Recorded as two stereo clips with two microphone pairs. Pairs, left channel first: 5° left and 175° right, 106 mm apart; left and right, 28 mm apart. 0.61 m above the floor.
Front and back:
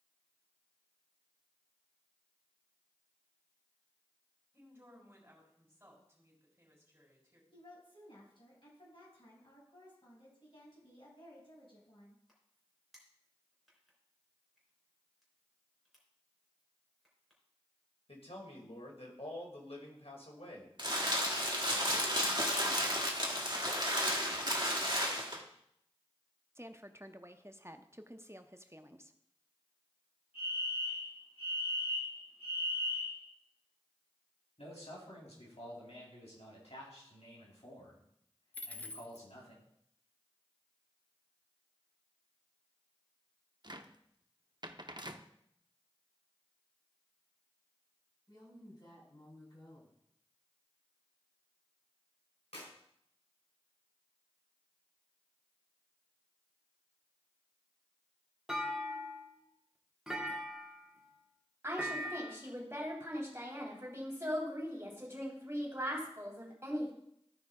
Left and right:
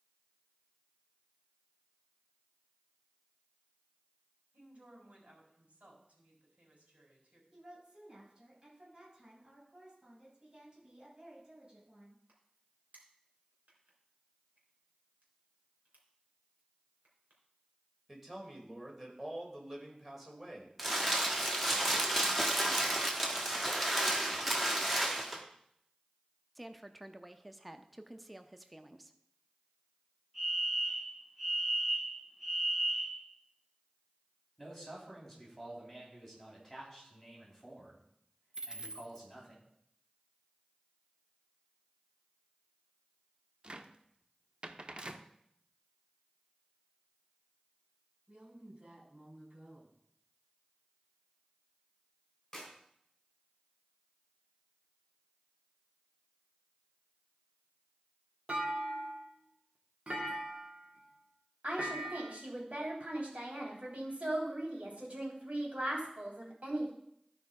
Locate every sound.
4.5 s a woman speaking: 105° right, 3.5 m
7.5 s a woman speaking: 25° right, 4 m
12.3 s a crack: 85° right, 3.5 m
18.1 s a man speaking: 5° right, 2.5 m
20.8 s crumpling: 175° right, 1.4 m
26.6 s a woman speaking: 165° left, 0.6 m
30.3 s a fire alarm: 15° right, 6.5 m
34.6 s a man speaking: straight ahead, 3.5 m
38.5 s a dropped coin: 60° right, 0.6 m
43.6 s a cupboard door: 135° right, 0.5 m
48.3 s a woman speaking: 45° right, 4 m
52.5 s a clap: 15° left, 4.5 m
58.5 s a clunk: 90° right, 1.7 m
61.6 s a woman speaking: 105° right, 3 m